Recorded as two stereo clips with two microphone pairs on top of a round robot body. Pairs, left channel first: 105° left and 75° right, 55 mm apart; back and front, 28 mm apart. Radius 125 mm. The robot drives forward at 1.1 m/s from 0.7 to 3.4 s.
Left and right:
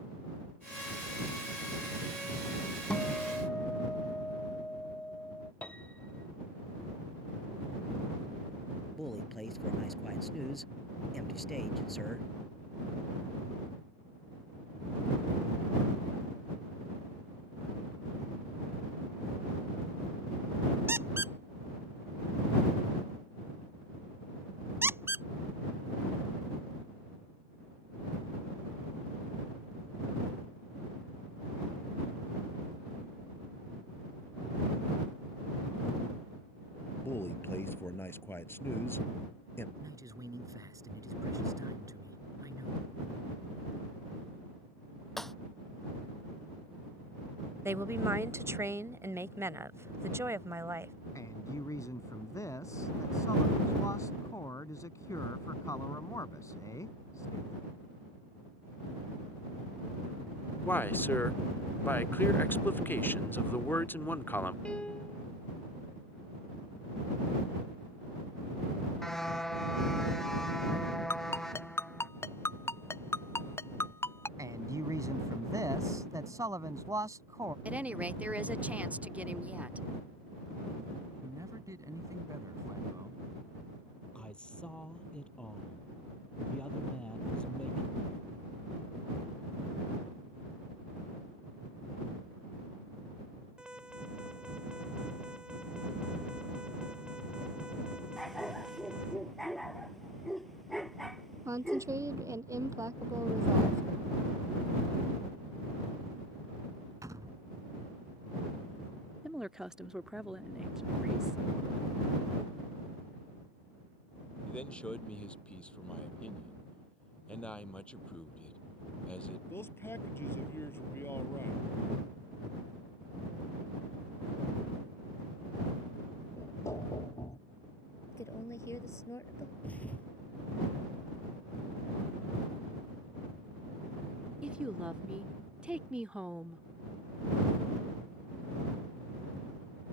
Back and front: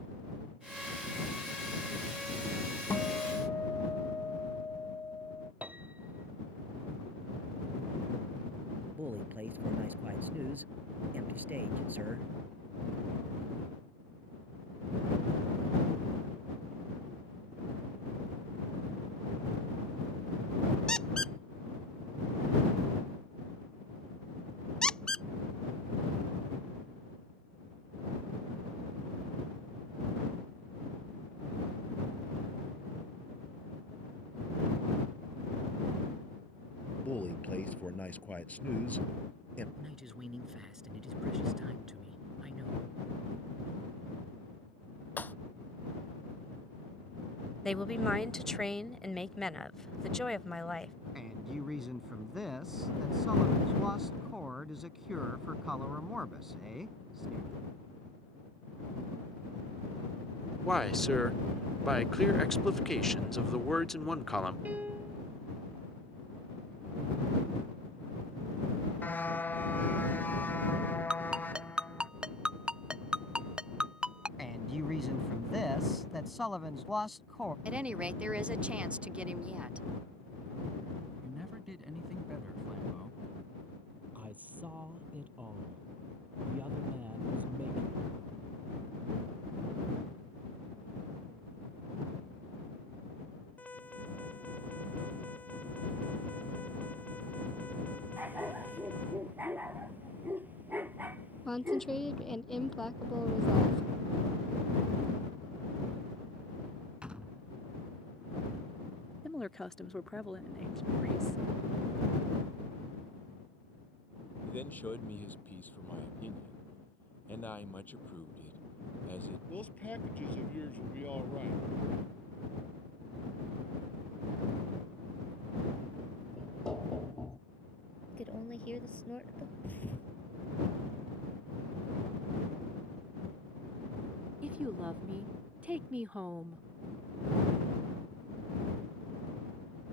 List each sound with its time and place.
2.9 s a guitar: straight behind
5.6 s a piano: 35° left
8.9 s a man speaking: 15° left
20.9 s a squeak: 120° right
37.0 s a man speaking: 150° left
39.8 s a man speaking: 75° right
45.2 s breaking glass: 170° right
47.6 s a woman speaking: 110° right
51.1 s a man speaking: 80° left
60.6 s a man speaking: 120° left
64.7 s a piano: 30° left
69.0 s a car horn: 175° right
71.1 s a ringtone: 60° left
74.4 s a man speaking: 90° right
77.7 s a woman speaking: 30° right
81.2 s a man speaking: 85° right
84.2 s a man speaking: 30° left
93.6 s an alarm: 150° right
98.2 s a dog barking: 15° left
101.5 s a woman speaking: 100° right
107.0 s a door slam: 55° right
109.2 s a woman speaking: 145° right
114.5 s a man speaking: 175° left
119.5 s a man speaking: 150° left
126.4 s knocking: 120° left
128.1 s a woman speaking: 135° left
129.6 s a thud: 165° left
134.4 s a woman speaking: 15° right